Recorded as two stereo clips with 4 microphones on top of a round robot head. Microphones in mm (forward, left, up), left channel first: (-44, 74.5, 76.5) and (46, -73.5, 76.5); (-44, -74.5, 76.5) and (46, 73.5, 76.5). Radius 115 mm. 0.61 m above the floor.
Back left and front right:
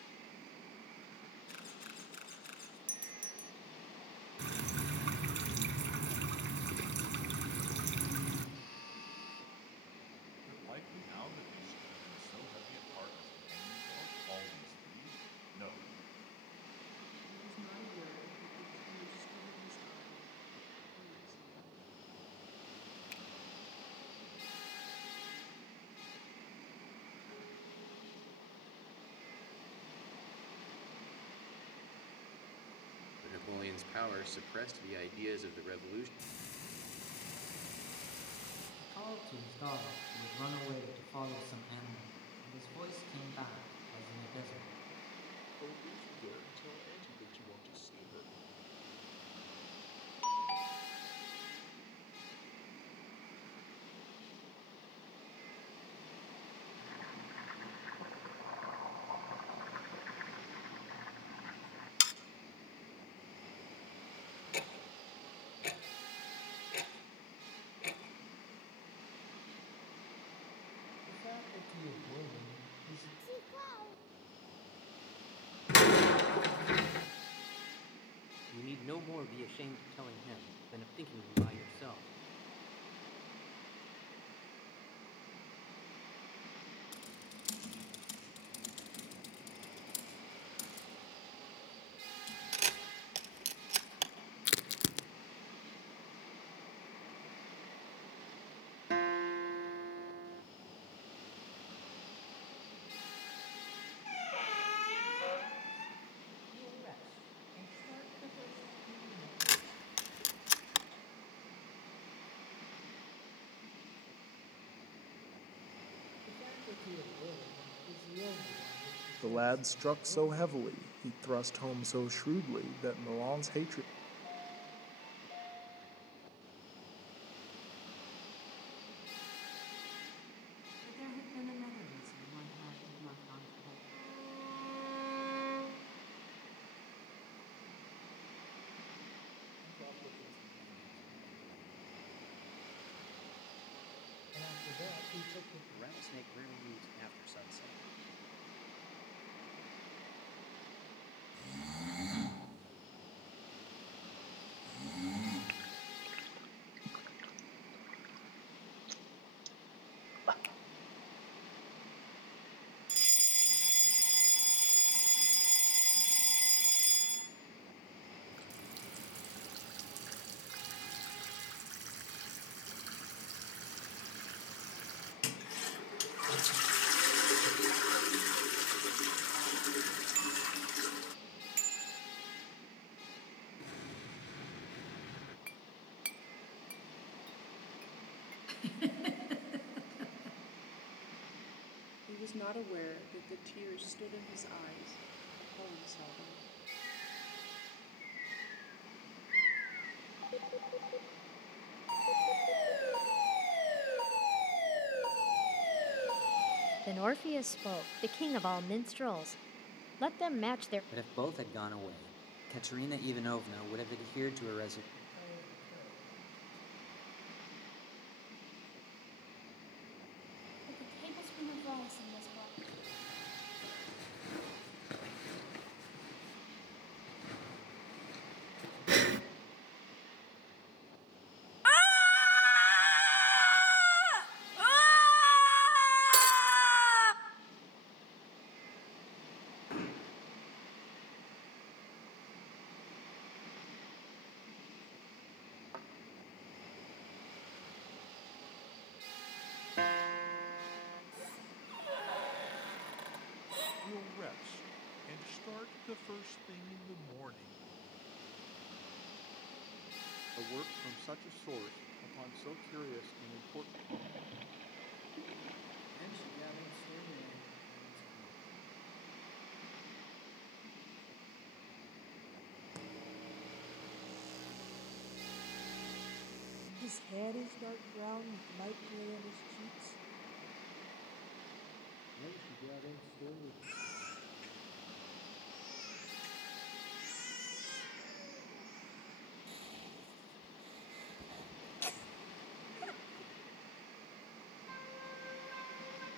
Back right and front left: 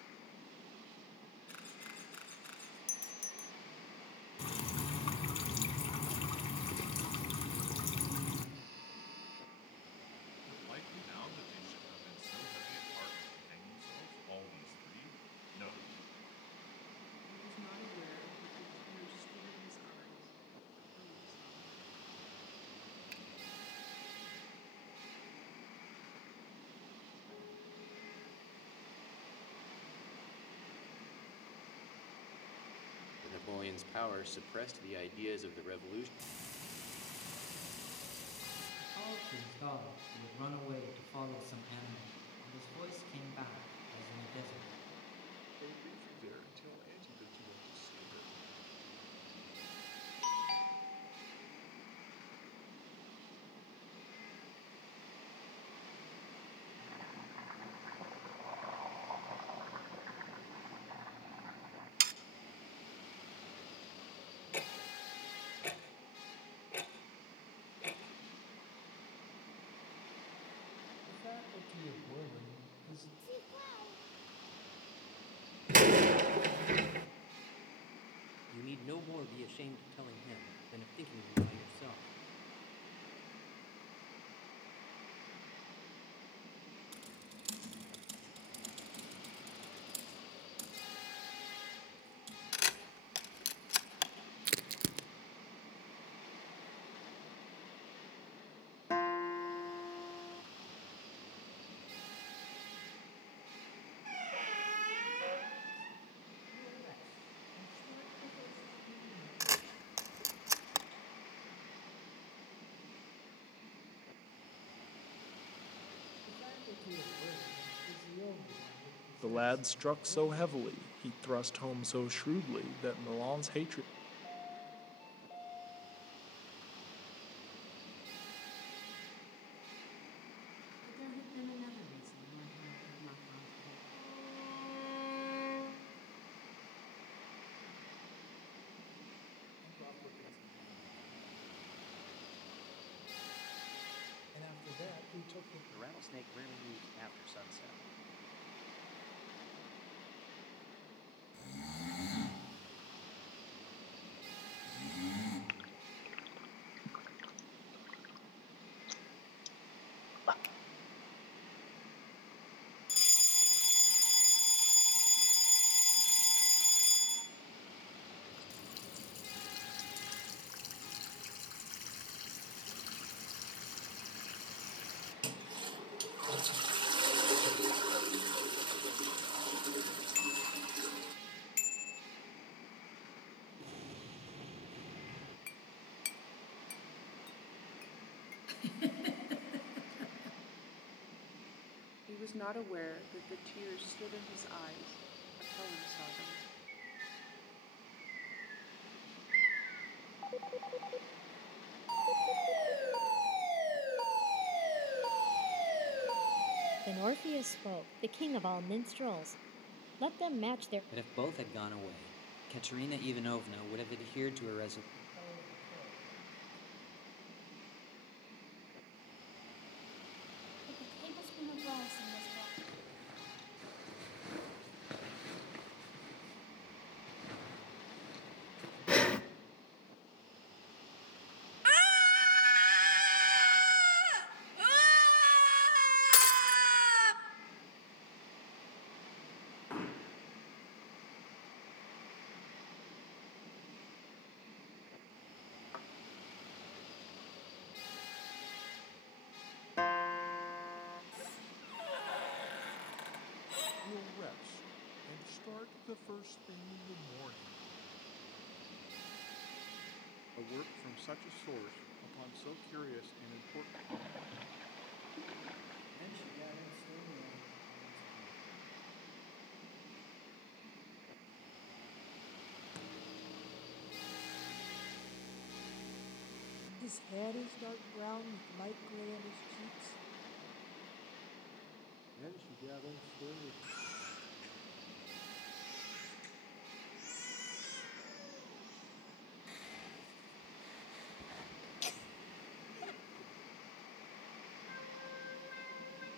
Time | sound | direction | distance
1.5 | a camera shutter | 160° left | 7.5 m
2.9 | a doorbell | 105° right | 2 m
4.4 | dripping | 65° right | 2.5 m
8.6 | a buzzer | 90° left | 8.5 m
10.5 | a man speaking | 125° right | 4.5 m
17.3 | a woman speaking | 135° right | 9 m
23.1 | a finger snap | 90° left | 4 m
27.3 | a guitar | 155° left | 9.5 m
33.2 | a man speaking | 70° right | 1.6 m
36.2 | frying | 150° left | 5.5 m
38.8 | a man speaking | 175° right | 6 m
45.6 | a man speaking | 70° left | 1.9 m
50.2 | a doorbell | 160° right | 3.5 m
56.8 | boiling | 130° left | 3.5 m
62.0 | sawing | 100° left | 0.6 m
64.5 | ticking | 160° left | 2.5 m
71.1 | a man speaking | 175° left | 4.5 m
73.2 | a child speaking | 165° right | 2 m
75.7 | a door slam | 105° left | 1.3 m
78.5 | a man speaking | 155° right | 2 m
81.4 | a thud | 165° left | 0.7 m
86.9 | typing on a keyboard | 115° left | 6.5 m
92.5 | a camera shutter | 110° right | 1.9 m
94.5 | a crack | 100° left | 0.5 m
98.9 | a guitar | 45° right | 1.1 m
104.0 | a squeak | 85° left | 0.8 m
106.5 | a man speaking | 155° right | 5.5 m
109.4 | a camera shutter | 135° left | 1.2 m
116.3 | a man speaking | 115° right | 3.5 m
119.2 | a man speaking | 20° right | 0.7 m
123.9 | a chime | 160° left | 9.5 m
130.8 | a woman speaking | 150° right | 6.5 m
133.9 | a violin | 80° right | 5 m
139.6 | a man speaking | 105° right | 3.5 m
144.3 | a man speaking | straight behind | 3 m
145.7 | a man speaking | 145° left | 1.5 m
151.3 | snoring | 145° right | 7 m
155.5 | a gasp | 95° right | 1.0 m
160.4 | a finger snap | 175° right | 0.7 m
162.9 | a fire alarm | 80° right | 2.5 m
168.3 | a running tap | 80° right | 5.5 m
175.2 | a toilet flushing | 125° left | 0.8 m
180.2 | a bicycle bell | 75° right | 2.5 m
183.6 | an explosion | 115° left | 1.2 m
185.5 | a clink | 140° right | 0.9 m
188.5 | a giggle | 155° right | 4.5 m
192.1 | a woman speaking | 160° left | 2 m
196.7 | a bird | 100° left | 3 m
200.2 | a phone ringing | 150° left | 1.5 m
201.9 | a fire alarm | 125° left | 8 m
206.9 | a woman speaking | 35° left | 0.7 m
210.9 | a man speaking | 170° right | 1.6 m
214.9 | a man speaking | 125° left | 5.5 m
220.7 | a woman speaking | straight behind | 4 m
222.6 | a zipper | 145° left | 9.5 m
228.9 | breathing | 35° right | 0.8 m
231.7 | a scream | 45° left | 1.2 m
236.1 | breaking glass | 120° right | 0.6 m
239.7 | hammering | 160° left | 3 m
245.7 | a thud | 125° right | 3 m
249.8 | a guitar | 45° right | 1.5 m
251.1 | a squeak | 125° right | 7.5 m
253.8 | a man speaking | 155° right | 0.9 m
260.4 | a man speaking | 125° right | 1.3 m
263.7 | a splash | 25° right | 1.4 m
265.9 | a man speaking | 105° left | 5 m
272.8 | a microwave | 130° right | 2.5 m
276.8 | a woman speaking | 85° right | 1.4 m
282.2 | a man speaking | 150° left | 2.0 m
283.6 | a baby crying | 165° left | 7.5 m
289.5 | whispering | 25° right | 0.8 m
291.8 | laughter | 160° right | 1.7 m
294.7 | a flute | 145° right | 8.5 m